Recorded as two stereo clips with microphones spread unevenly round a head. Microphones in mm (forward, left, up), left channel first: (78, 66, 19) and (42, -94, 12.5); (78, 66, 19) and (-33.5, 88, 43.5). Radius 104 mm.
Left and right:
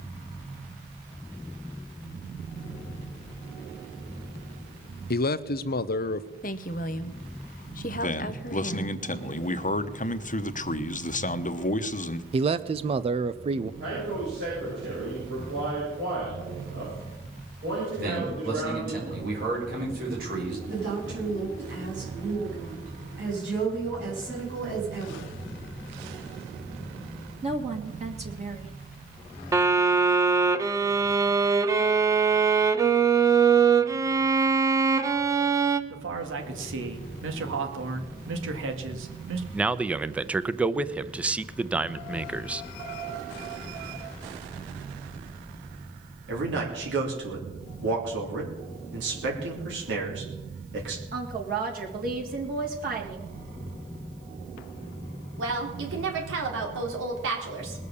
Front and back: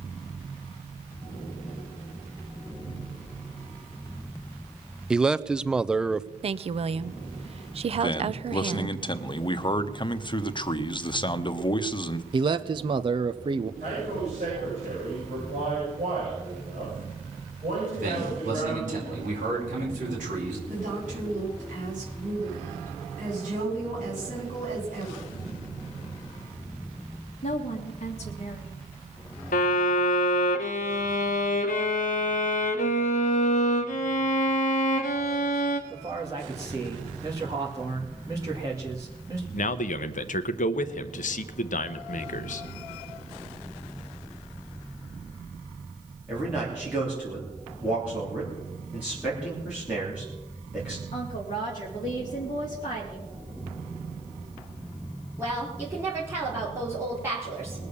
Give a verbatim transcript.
He left his mother. Of Thank you, William. She held then, out her listening hand. intently, we heard coming through the trees the sound of voices and... He left his mother a free... Franco's secretary replied quietly enough. Then, listening intently, we heard coming through the trees... The doctor looked past Luca, as jovial, as cynical as ever. No one answered Mary. As far as I could see, Mister Hawthorne, Mister Hedges, Mister Now the young inventor could go with him to seek the diamond makers. Every night she goes to it, walks over it, inspecting her snares. Next. Uncle Roger believes in boys fighting. Well, you can never tell about those old bachelors.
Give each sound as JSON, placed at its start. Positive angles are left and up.
{"t": 5.1, "sound": "a man speaking", "azimuth_deg": 75, "distance_m": 0.6}
{"t": 6.4, "sound": "a woman speaking", "azimuth_deg": 130, "distance_m": 0.6}
{"t": 7.9, "sound": "a man speaking", "azimuth_deg": 35, "distance_m": 1.0}
{"t": 12.3, "sound": "a man speaking", "azimuth_deg": -140, "distance_m": 0.5}
{"t": 13.8, "sound": "a man speaking", "azimuth_deg": -140, "distance_m": 8.0}
{"t": 17.9, "sound": "a man speaking", "azimuth_deg": -155, "distance_m": 4.5}
{"t": 20.7, "sound": "a woman speaking", "azimuth_deg": -145, "distance_m": 8.0}
{"t": 27.4, "sound": "a woman speaking", "azimuth_deg": -55, "distance_m": 2.0}
{"t": 29.5, "sound": "a violin", "azimuth_deg": -30, "distance_m": 0.8}
{"t": 35.9, "sound": "a man speaking", "azimuth_deg": -120, "distance_m": 2.0}
{"t": 39.5, "sound": "a man speaking", "azimuth_deg": -20, "distance_m": 0.8}
{"t": 46.3, "sound": "a man speaking", "azimuth_deg": -105, "distance_m": 3.5}
{"t": 51.1, "sound": "a woman speaking", "azimuth_deg": -75, "distance_m": 3.0}
{"t": 55.4, "sound": "a woman speaking", "azimuth_deg": -115, "distance_m": 3.5}